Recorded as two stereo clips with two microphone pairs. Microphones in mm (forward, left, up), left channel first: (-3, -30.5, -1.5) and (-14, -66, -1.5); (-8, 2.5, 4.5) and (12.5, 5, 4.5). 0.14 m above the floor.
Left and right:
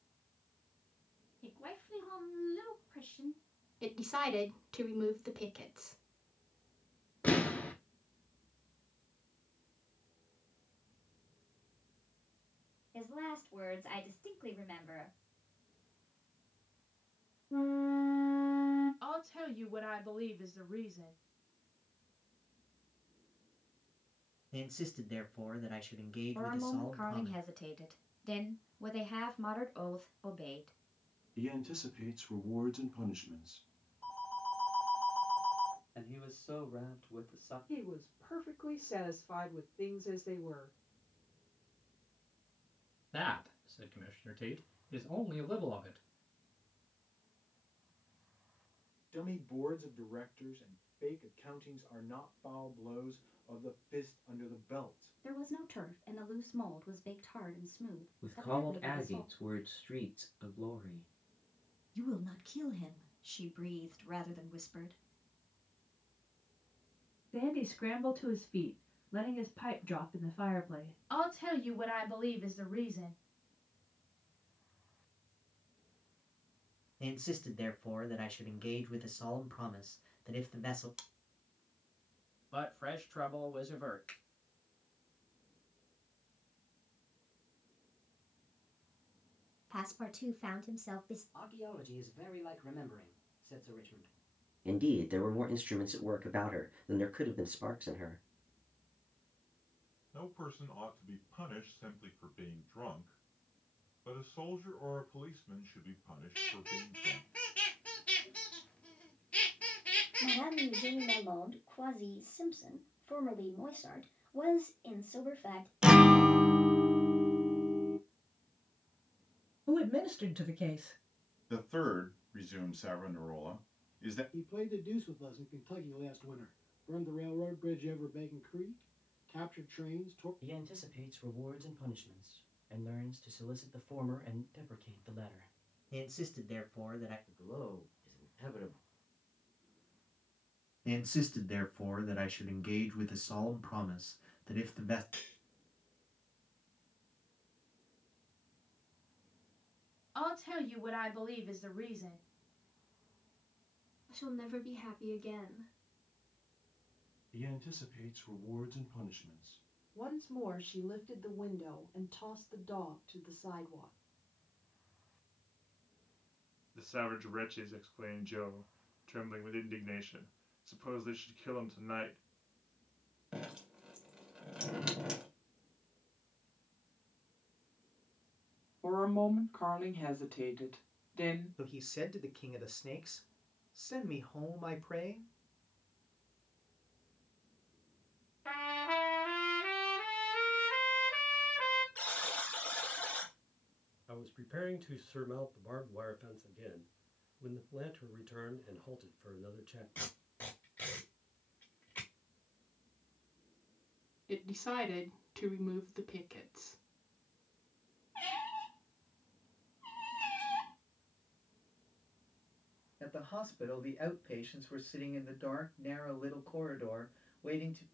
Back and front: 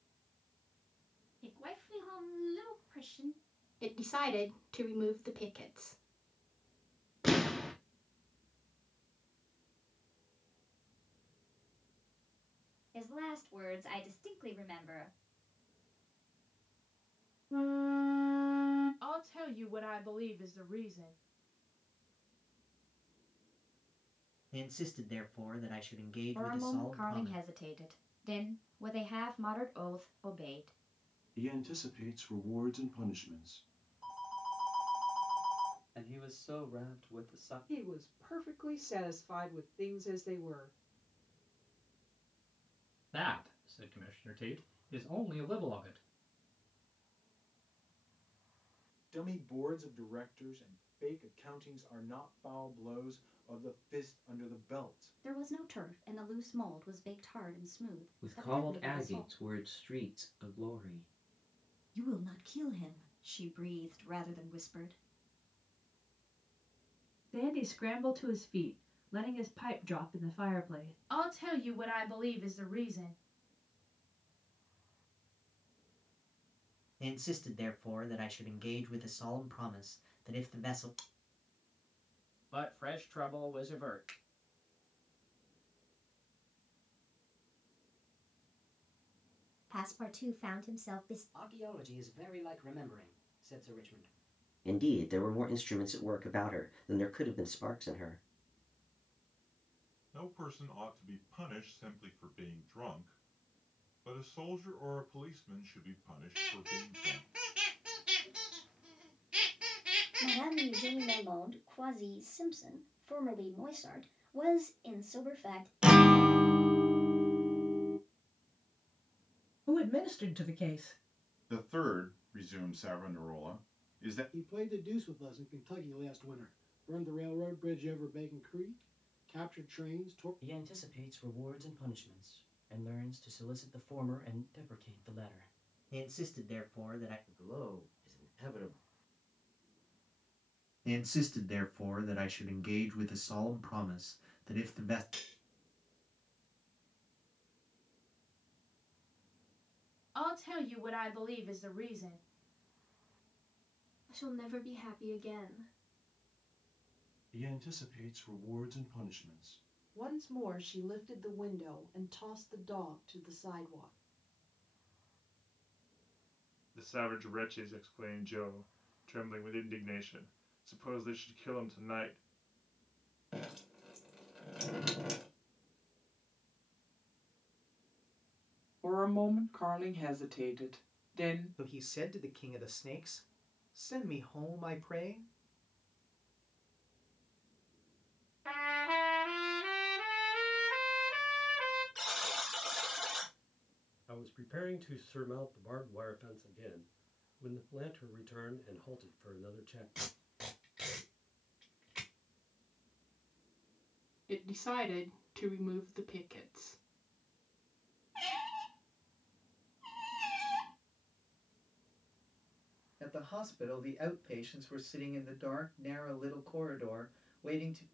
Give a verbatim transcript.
It wifely home little Christian. It decided to remove the pickets. His last words I distinctly remember. I'll tell you what I believe is the reason. They insisted, therefore, that I should engage with a solemn Carling hesitated. Then, with a half-muttered oath, obeyed. He anticipates rewards and punishments. And he was so rapt with the sight. He was perfectly satisfied with things as they were. That, said Commissioner Tate, is only a little of it. Dummy boards of directors and fake accountings are not foul blows of the fist under the belt. There was no turf, and the loose mold was baked hard and smooth. With cobbled agates were its streets of glory. You will not kill him, she breathed rather than whispered. Then he scrambled to his feet, letting his pipe drop in the fireplace. I'll tell you what I believe is the reason. They insisted, therefore, that I should engage with a solemn promise that if the vessel... But fresh trouble was averted. Passepartout found himself bis... Archaeology is very like remembering, said Sir Richmond. Indeed, there were more instruments at work about her than there could have been sparks in her. No person ought to be punished simply for being drunk, but a soldier or a policeman should be punished for being drunk. Madame Eugenie Melmond Quasi-Simpson, formerly Moissart, was, in sober fact... Who administered to the case? The third, resumed Savonarola, is that... He played the deuce with us in Kentucky last winter. Burned the railroad bridge over Bacon Creek, captured trains, tor... He anticipates rewards and punishments, and learns to solicit the former and deprecate the latter. He insisted, therefore, that I... The blow is inevitable. They insisted, therefore, that I should engage with a solemn promise that if the vessel... I'll tell you what I believe is the reason. I shall never be happy again. He anticipates rewards and punishments. Once more she lifted the window and tossed the dog to the sidewalk. The savage wretches, exclaimed Joe, trembling with indignation. Suppose they should kill him tonight. For a moment Carling hesitated. Then... So he said to the King of the Snakes, "Send me home, I pray." I was preparing to surmount the barbed wire fence again, when the planter returned and halted for another check. It decided to remove the pickets. At the hospital, the outpatients were sitting in the dark, narrow little corridor, waiting to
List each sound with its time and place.
1.4 s a woman speaking: 60° left, 2 m
3.8 s a woman speaking: 155° right, 1.2 m
7.2 s an explosion: 95° left, 0.8 m
12.9 s a woman speaking: 60° left, 3 m
17.5 s a flute: 80° left, 0.8 m
19.0 s a woman speaking: 35° right, 1.2 m
24.5 s a man speaking: 140° left, 1.5 m
26.4 s a woman speaking: 10° left, 1.3 m
31.4 s a man speaking: 75° right, 1.7 m
34.0 s a phone ringing: 50° left, 2.5 m
36.0 s a man speaking: 55° left, 3 m
37.7 s a woman speaking: 65° left, 3 m
43.1 s a man speaking: straight ahead, 1.9 m
49.1 s a man speaking: 75° left, 2.5 m
55.2 s a woman speaking: 70° left, 1.9 m
58.2 s a man speaking: 90° left, 2.5 m
62.0 s a woman speaking: 5° right, 1.4 m
67.3 s a woman speaking: 90° left, 2.5 m
71.1 s a woman speaking: 60° left, 1.8 m
77.0 s a man speaking: 105° left, 1.7 m
81.0 s chewing: 65° right, 0.7 m
82.5 s a man speaking: 155° left, 1.6 m
84.1 s a finger snap: 50° left, 1.6 m
89.7 s a woman speaking: 55° right, 1.1 m
91.3 s a man speaking: 80° left, 3 m
94.7 s a man speaking: 130° right, 1.9 m
100.1 s a man speaking: 60° left, 3 m
106.3 s a squeak: 35° left, 1.4 m
110.2 s a woman speaking: 55° left, 3 m
115.8 s a guitar: 45° right, 0.5 m
119.7 s a woman speaking: 150° right, 1.5 m
121.5 s a man speaking: straight ahead, 1.9 m
124.3 s a man speaking: 65° left, 2.5 m
130.4 s a man speaking: 80° right, 2.5 m
135.9 s a man speaking: 150° left, 1.4 m
137.3 s a man speaking: 70° left, 3 m
140.8 s a man speaking: 60° left, 1.4 m
145.1 s cutlery clinking: 75° left, 3 m
150.2 s a woman speaking: 50° left, 1.7 m
154.1 s a woman speaking: 100° left, 1.2 m
157.3 s a man speaking: 80° left, 3 m
159.9 s a woman speaking: 50° left, 3 m
166.8 s a man speaking: 115° right, 1.1 m
173.3 s dripping: 55° right, 2 m
178.8 s a woman speaking: 60° left, 2.5 m
181.6 s a man speaking: 135° left, 1.1 m
188.4 s a trumpet: 25° left, 1.2 m
191.9 s a buzzer: 95° left, 2.5 m
194.1 s a man speaking: 150° right, 1.2 m
199.9 s tape being pulled: 55° left, 3 m
204.3 s a woman speaking: 150° left, 1.1 m
208.2 s a squeak: 100° left, 0.5 m
213.0 s a man speaking: 50° left, 2.5 m